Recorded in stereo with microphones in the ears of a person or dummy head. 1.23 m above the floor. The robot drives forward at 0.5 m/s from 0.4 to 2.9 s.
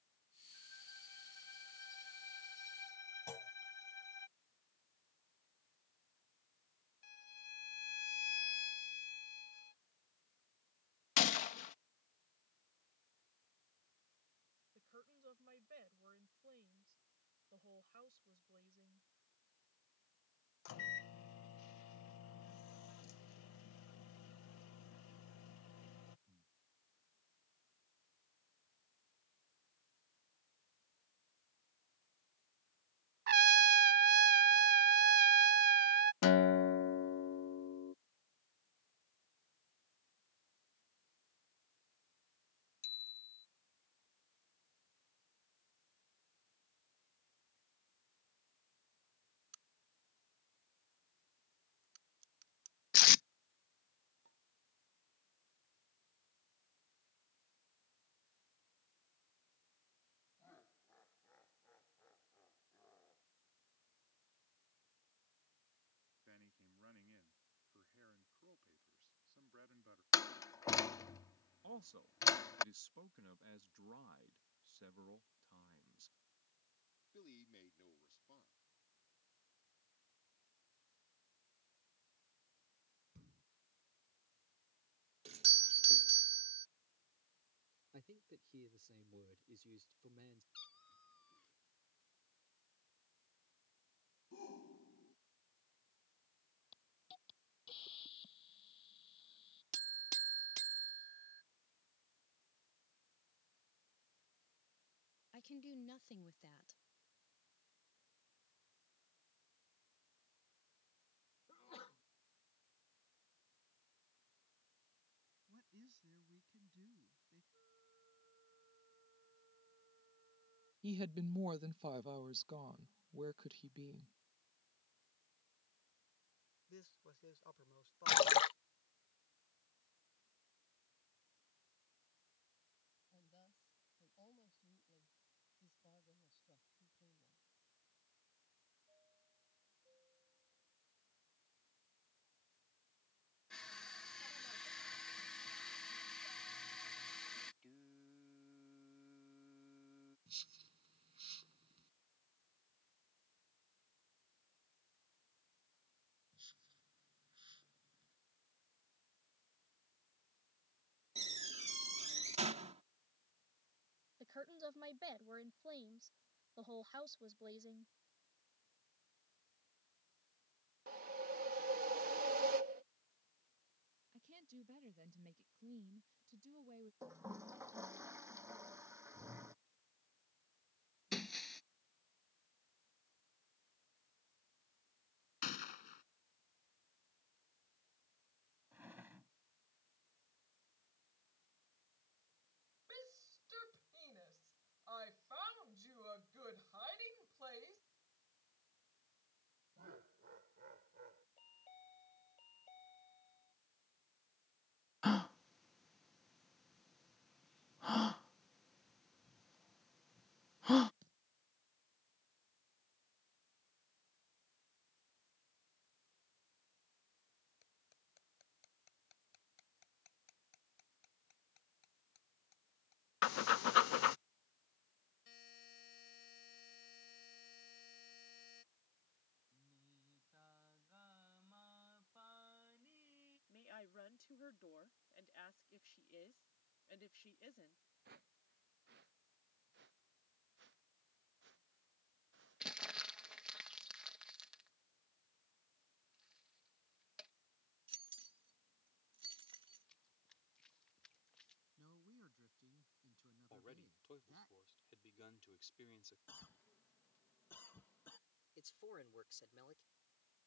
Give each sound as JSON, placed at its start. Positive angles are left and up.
{"t": 0.5, "sound": "a violin", "side_deg": 15}
{"t": 3.3, "sound": "a clunk", "side_deg": 10}
{"t": 7.0, "sound": "a violin", "side_deg": 70}
{"t": 11.2, "sound": "a gunshot", "side_deg": 50}
{"t": 14.8, "sound": "a woman speaking", "side_deg": -60}
{"t": 20.6, "sound": "a microwave", "side_deg": 70}
{"t": 26.3, "sound": "breathing", "side_deg": -40}
{"t": 33.3, "sound": "a trumpet", "side_deg": -55}
{"t": 36.2, "sound": "a guitar", "side_deg": 85}
{"t": 42.8, "sound": "a bicycle bell", "side_deg": 85}
{"t": 49.5, "sound": "a crack", "side_deg": -75}
{"t": 52.9, "sound": "tape being pulled", "side_deg": 55}
{"t": 54.2, "sound": "a pop", "side_deg": -70}
{"t": 60.4, "sound": "laughter", "side_deg": 15}
{"t": 66.3, "sound": "a man speaking", "side_deg": -75}
{"t": 70.1, "sound": "a door slam", "side_deg": 15}
{"t": 71.6, "sound": "a man speaking", "side_deg": -80}
{"t": 77.1, "sound": "a man speaking", "side_deg": 55}
{"t": 83.2, "sound": "a thud", "side_deg": -60}
{"t": 85.2, "sound": "a doorbell", "side_deg": -35}
{"t": 87.9, "sound": "a man speaking", "side_deg": -55}
{"t": 90.5, "sound": "a cat meowing", "side_deg": 10}
{"t": 94.3, "sound": "a shout", "side_deg": 70}
{"t": 96.7, "sound": "a hiss", "side_deg": 35}
{"t": 99.7, "sound": "a buzzer", "side_deg": -45}
{"t": 105.3, "sound": "a woman speaking", "side_deg": 50}
{"t": 111.5, "sound": "a sneeze", "side_deg": 30}
{"t": 115.5, "sound": "a woman speaking", "side_deg": -65}
{"t": 117.5, "sound": "a flute", "side_deg": -60}
{"t": 120.8, "sound": "a woman speaking", "side_deg": -25}
{"t": 126.7, "sound": "a man speaking", "side_deg": 80}
{"t": 128.1, "sound": "a splash", "side_deg": 35}
{"t": 133.1, "sound": "a woman speaking", "side_deg": 35}
{"t": 138.9, "sound": "a chime", "side_deg": -20}
{"t": 143.5, "sound": "crushing", "side_deg": 0}
{"t": 147.6, "sound": "singing", "side_deg": -5}
{"t": 150.3, "sound": "a whoosh", "side_deg": -30}
{"t": 156.3, "sound": "a whoosh", "side_deg": -30}
{"t": 161.2, "sound": "a door slam", "side_deg": -40}
{"t": 164.2, "sound": "a woman speaking", "side_deg": -20}
{"t": 170.9, "sound": "a whoosh", "side_deg": -50}
{"t": 174.1, "sound": "a woman speaking", "side_deg": -45}
{"t": 177.0, "sound": "a toilet flushing", "side_deg": -20}
{"t": 181.1, "sound": "breaking glass", "side_deg": 5}
{"t": 185.4, "sound": "a gunshot", "side_deg": 50}
{"t": 188.7, "sound": "a drawer", "side_deg": -15}
{"t": 192.9, "sound": "a shout", "side_deg": -20}
{"t": 199.8, "sound": "laughter", "side_deg": -55}
{"t": 201.4, "sound": "a chime", "side_deg": 45}
{"t": 205.0, "sound": "a gasp", "side_deg": -5}
{"t": 211.0, "sound": "a dropped coin", "side_deg": -50}
{"t": 217.6, "sound": "cutlery clinking", "side_deg": 65}
{"t": 223.2, "sound": "breathing", "side_deg": 70}
{"t": 225.3, "sound": "a buzzer", "side_deg": 65}
{"t": 229.5, "sound": "singing", "side_deg": -10}
{"t": 233.5, "sound": "a woman speaking", "side_deg": 45}
{"t": 238.1, "sound": "footsteps", "side_deg": -55}
{"t": 242.6, "sound": "crumpling", "side_deg": 0}
{"t": 247.9, "sound": "keys jangling", "side_deg": -35}
{"t": 249.9, "sound": "running footsteps", "side_deg": 0}
{"t": 251.8, "sound": "a man speaking", "side_deg": -85}
{"t": 253.5, "sound": "a man speaking", "side_deg": 40}
{"t": 256.3, "sound": "a cough", "side_deg": 5}
{"t": 258.6, "sound": "a man speaking", "side_deg": 70}